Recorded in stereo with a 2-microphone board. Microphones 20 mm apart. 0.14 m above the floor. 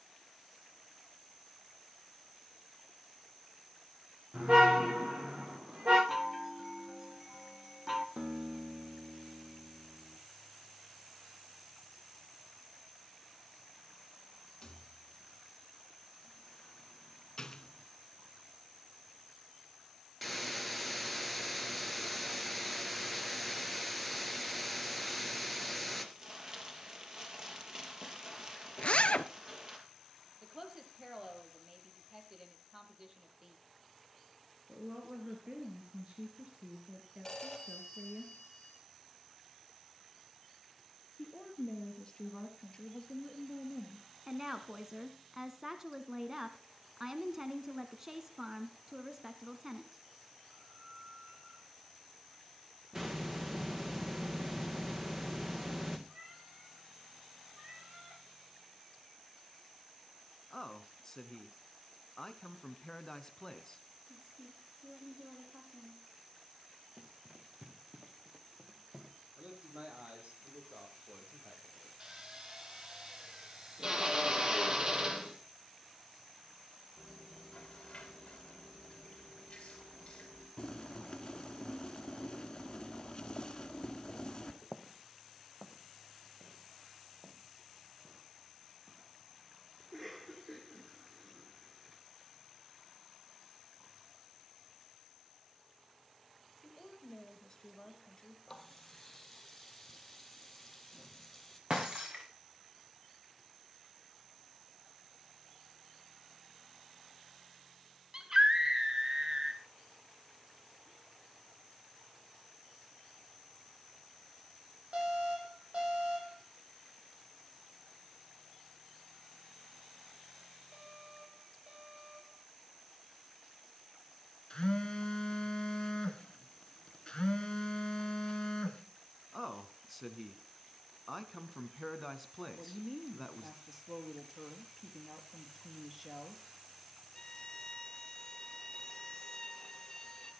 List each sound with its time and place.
4.3 s a car horn: 75° right (ahead or behind), 8 m; by 6.0 s 70° right (ahead or behind), 8 m
6.1 s a chime: 15° right (ahead or behind), 1.2 m
8.2 s a guitar: 75° right (ahead or behind), 3 m
14.6 s a rattle: 30° left (ahead or behind), 0.6 m
20.2 s a hiss: 5° right (ahead or behind), 2.5 m
26.1 s crumpling: 35° right (ahead or behind), 4 m
28.8 s a zipper: 65° left (ahead or behind), 0.8 m
30.4 s a woman speaking: 20° right (ahead or behind), 3.5 m
34.7 s a woman speaking: 55° right (ahead or behind), 2.5 m
37.2 s a phone ringing: 15° left (ahead or behind), 2.5 m
41.2 s a woman speaking: 20° left (ahead or behind), 1.7 m
44.3 s a woman speaking: 25° right (ahead or behind), 1.1 m
50.5 s a squeak: 80° right, 6.5 m
52.9 s a hiss: 20° right (ahead or behind), 2 m
56.1 s a cat meowing: 65° right (ahead or behind), 8 m
60.5 s a man speaking: 15° left (ahead or behind), 1.1 m
64.1 s a woman speaking: 40° right (ahead or behind), 9 m
67.0 s running footsteps: 65° right (ahead or behind), 2.5 m; by 69.2 s 30° right (ahead or behind), 3 m
69.4 s a man speaking: 80° right, 4.5 m
72.0 s a drill: 35° right (ahead or behind), 3 m
77.0 s chewing: 50° left (ahead or behind), 4 m
80.6 s boiling: 35° left (ahead or behind), 1.9 m
84.6 s footsteps: 30° left (ahead or behind), 0.6 m; by 89.7 s 70° right (ahead or behind), 4.5 m
89.8 s a cough: centre (ahead or behind), 2.5 m
96.6 s a woman speaking: 30° left (ahead or behind), 2 m
98.5 s a running tap: 10° left (ahead or behind), 2.5 m
101.7 s breaking glass: 55° right (ahead or behind), 4 m
108.1 s a scream: 35° right (ahead or behind), 1.8 m
114.9 s an alarm: 70° right (ahead or behind), 8 m
120.7 s an alarm: 55° right (ahead or behind), 8 m
124.5 s a phone buzzing: 35° left (ahead or behind), 1.3 m
129.3 s a man speaking: 5° right (ahead or behind), 1.3 m
132.5 s a woman speaking: 15° right (ahead or behind), 2.5 m
137.2 s a violin: 30° left (ahead or behind), 1.8 m